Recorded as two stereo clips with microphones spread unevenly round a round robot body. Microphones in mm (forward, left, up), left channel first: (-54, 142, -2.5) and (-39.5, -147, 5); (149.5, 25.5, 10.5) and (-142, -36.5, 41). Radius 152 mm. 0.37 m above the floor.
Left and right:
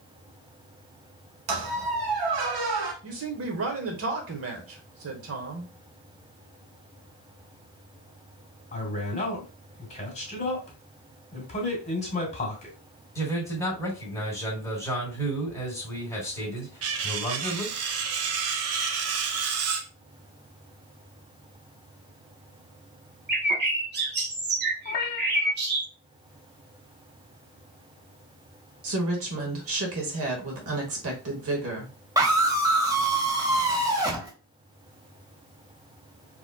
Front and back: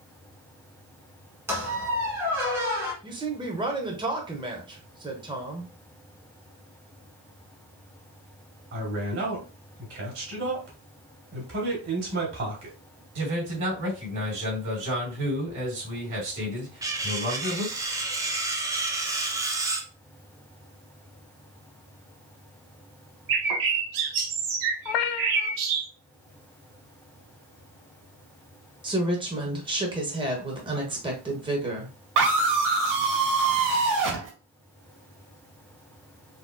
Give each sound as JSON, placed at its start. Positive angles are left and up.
{"t": 1.5, "sound": "a squeak", "azimuth_deg": -85, "distance_m": 1.2}
{"t": 3.0, "sound": "a man speaking", "azimuth_deg": -90, "distance_m": 1.0}
{"t": 8.7, "sound": "a man speaking", "azimuth_deg": 155, "distance_m": 2.5}
{"t": 13.2, "sound": "a man speaking", "azimuth_deg": 170, "distance_m": 2.5}
{"t": 16.8, "sound": "cutlery clinking", "azimuth_deg": -85, "distance_m": 0.5}
{"t": 23.3, "sound": "a bird", "azimuth_deg": -145, "distance_m": 1.0}
{"t": 24.9, "sound": "a cat meowing", "azimuth_deg": 30, "distance_m": 0.5}
{"t": 28.8, "sound": "a woman speaking", "azimuth_deg": -95, "distance_m": 1.4}
{"t": 32.2, "sound": "a scream", "azimuth_deg": -165, "distance_m": 1.9}